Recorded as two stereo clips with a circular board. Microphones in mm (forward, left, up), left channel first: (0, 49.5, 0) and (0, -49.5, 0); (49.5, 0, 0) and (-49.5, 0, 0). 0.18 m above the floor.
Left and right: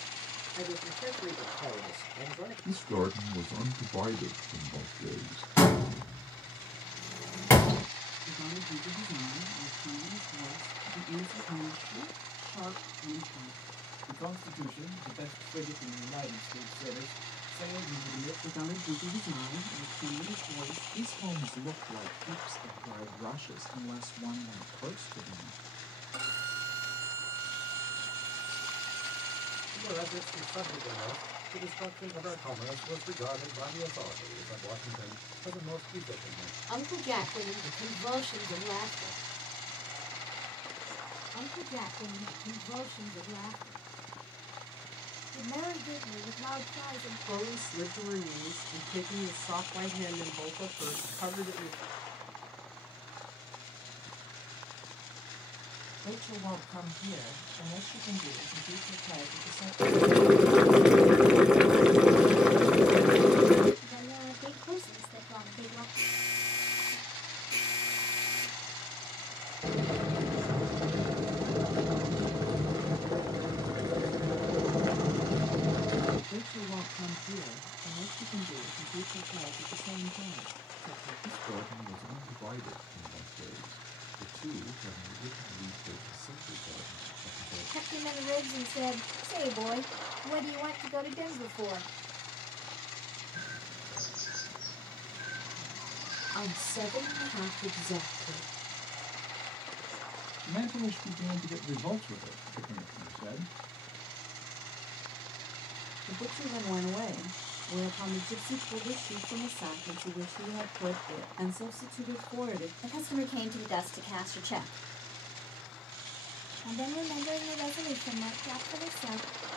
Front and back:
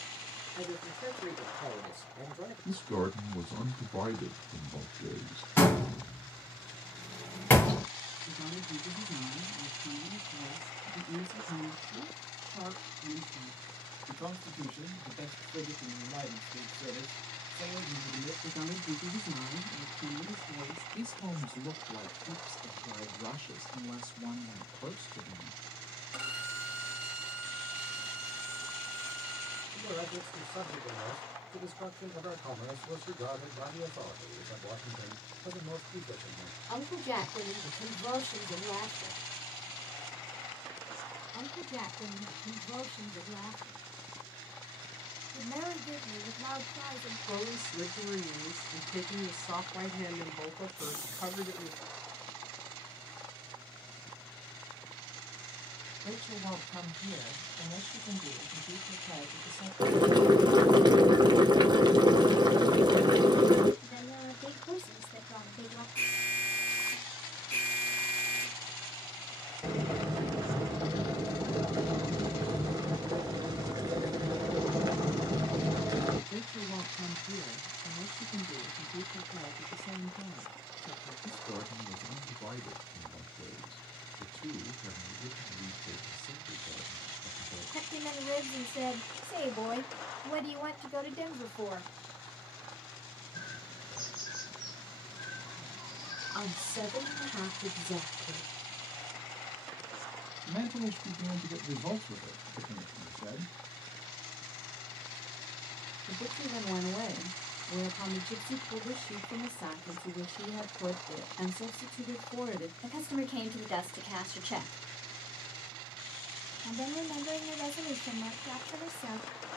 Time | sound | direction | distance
0.5 | a man speaking | 160° right | 1.3 m
2.6 | a man speaking | 50° right | 1.2 m
5.6 | a door slam | 50° left | 1.1 m
8.3 | a woman speaking | 155° right | 1.7 m
14.1 | a man speaking | 110° left | 1.2 m
18.4 | a woman speaking | 150° left | 1.2 m
20.9 | a woman speaking | 45° right | 1.6 m
26.1 | a violin | 105° right | 1.2 m
29.7 | a man speaking | 170° left | 1.5 m
36.7 | a woman speaking | 15° left | 1.3 m
41.3 | a woman speaking | 70° left | 1.6 m
45.3 | a woman speaking | 120° left | 1.2 m
47.3 | a woman speaking | 115° right | 1.0 m
50.8 | laughter | 140° left | 1.8 m
56.0 | a woman speaking | 130° left | 1.7 m
59.8 | boiling | 170° right | 0.5 m
63.8 | a woman speaking | 10° right | 2 m
66.0 | an alarm | 60° right | 1.4 m
69.6 | boiling | 135° right | 0.8 m
76.3 | a woman speaking | 30° right | 2 m
81.2 | a man speaking | 75° right | 2 m
87.7 | a woman speaking | 55° right | 1.2 m
93.3 | a bird | 35° right | 1.7 m
96.3 | a woman speaking | 105° left | 1.6 m
100.5 | a man speaking | 165° left | 1.1 m
106.1 | a woman speaking | 60° right | 1.2 m
112.8 | a woman speaking | 115° left | 1.5 m
116.6 | a woman speaking | 100° left | 1.0 m